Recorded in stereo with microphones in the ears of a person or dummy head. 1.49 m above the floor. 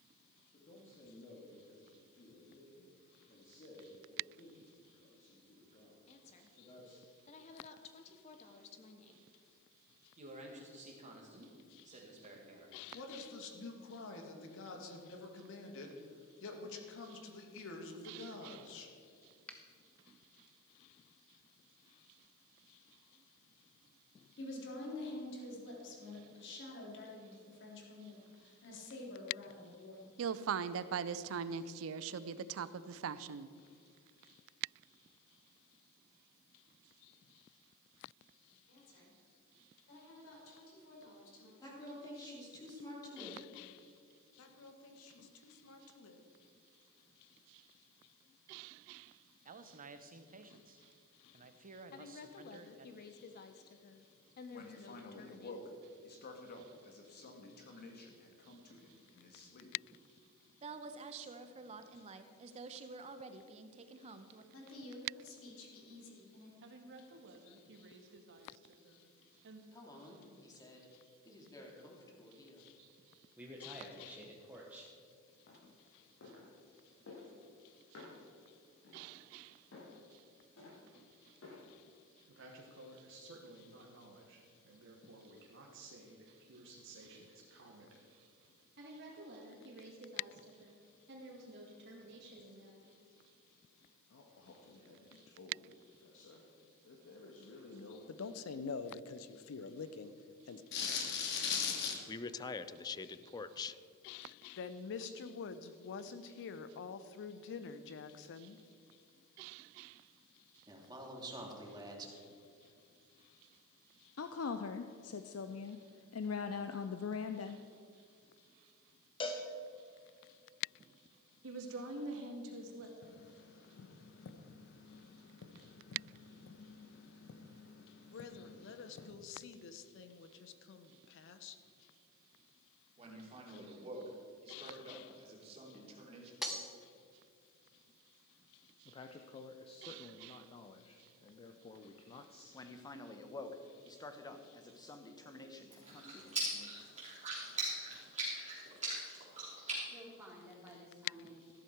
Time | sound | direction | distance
0.5 | a man speaking | 40° left (ahead or behind) | 2.5 m
6.1 | a woman speaking | 35° left (ahead or behind) | 1.2 m
10.2 | a man speaking | 30° right (ahead or behind) | 2 m
12.9 | a man speaking | 75° left (ahead or behind) | 2.5 m
19.5 | a finger snap | 10° left (ahead or behind) | 1.0 m
24.4 | a woman speaking | 65° left (ahead or behind) | 4 m
30.2 | a woman speaking | 75° right (ahead or behind) | 0.6 m
38.7 | a woman speaking | 80° left | 5.5 m
41.6 | a woman speaking | 20° left (ahead or behind) | 3.5 m
44.4 | a woman speaking | 85° left | 1.9 m
49.5 | a man speaking | 40° right (ahead or behind) | 0.8 m
51.9 | a woman speaking | 50° left (ahead or behind) | 1.0 m
54.5 | a man speaking | 55° left (ahead or behind) | 1.9 m
60.6 | a woman speaking | 35° right (ahead or behind) | 0.8 m
64.5 | a woman speaking | 75° left (ahead or behind) | 3.5 m
66.6 | a woman speaking | 70° right (ahead or behind) | 1.7 m
69.7 | a woman speaking | 20° left (ahead or behind) | 3 m
73.4 | a man speaking | 10° right (ahead or behind) | 1.4 m
75.5 | footsteps | 65° left (ahead or behind) | 6 m
82.3 | a man speaking | 60° right (ahead or behind) | 1.6 m
88.8 | a woman speaking | 60° right (ahead or behind) | 2 m
94.1 | a man speaking | 75° left (ahead or behind) | 1.6 m
98.1 | a man speaking | 80° left | 0.8 m
100.7 | crumpling | 60° left (ahead or behind) | 2.5 m
102.1 | a man speaking | 20° left (ahead or behind) | 0.6 m
104.6 | a woman speaking | 65° left (ahead or behind) | 0.8 m
110.7 | a man speaking | 20° right (ahead or behind) | 2.5 m
114.2 | a woman speaking | 70° left (ahead or behind) | 0.6 m
119.2 | a cowbell | 30° left (ahead or behind) | 1.1 m
121.4 | a woman speaking | 70° right (ahead or behind) | 2 m
123.0 | tapping | 65° left (ahead or behind) | 1.0 m
128.1 | a woman speaking | 65° left (ahead or behind) | 1.2 m
133.0 | a man speaking | 30° right (ahead or behind) | 3.5 m
136.4 | breaking glass | centre (ahead or behind) | 1.0 m
138.8 | a man speaking | 30° left (ahead or behind) | 0.7 m
142.5 | a man speaking | 20° left (ahead or behind) | 1.1 m
145.7 | chewing | 30° right (ahead or behind) | 3 m
149.9 | a woman speaking | 10° right (ahead or behind) | 3.5 m